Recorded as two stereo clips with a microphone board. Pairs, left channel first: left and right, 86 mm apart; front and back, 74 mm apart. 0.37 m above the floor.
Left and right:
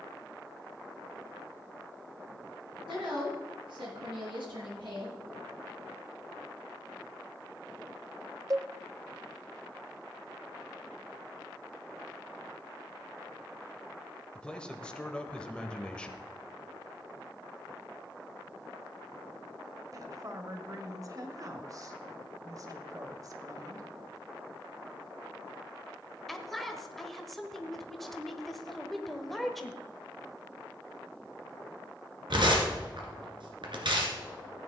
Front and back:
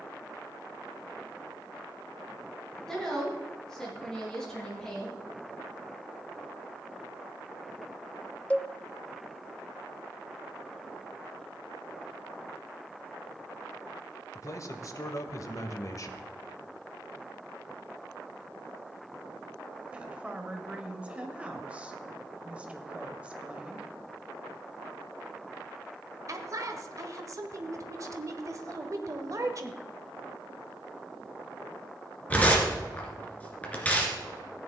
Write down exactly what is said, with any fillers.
"Dunno," said Cornelius, turning pale. The place had stirred up his imagination. "At Farmer Green's hen house," Mister Crow explained. "At last I have something with which to make this little window larger."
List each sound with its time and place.
2.9 s a woman speaking: 80° right, 5.5 m
8.5 s a cowbell: 70° right, 0.6 m
14.3 s a man speaking: 15° left, 1.2 m
19.9 s a woman speaking: 110° right, 1.4 m
26.3 s a man speaking: straight behind, 1.2 m
32.3 s tearing paper: 70° right, 2.5 m